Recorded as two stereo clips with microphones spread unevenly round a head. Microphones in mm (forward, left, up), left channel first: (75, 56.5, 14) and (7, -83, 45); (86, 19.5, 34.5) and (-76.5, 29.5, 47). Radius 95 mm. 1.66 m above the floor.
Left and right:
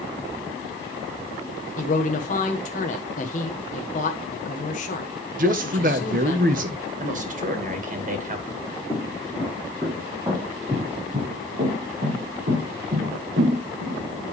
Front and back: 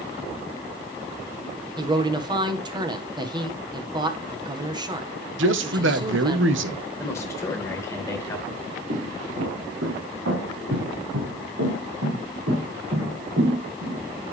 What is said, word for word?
He wrote in a fine turnip that he, he fought Governor Sharp. Just for that very reason. The most extraordinary candidate ever.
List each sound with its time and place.
1.8 s a man speaking: 110° left, 1.8 m
5.4 s a man speaking: 165° right, 1.2 m
7.0 s a man speaking: 80° right, 2.5 m
8.5 s footsteps: 145° left, 3.5 m; by 14.0 s 145° right, 6 m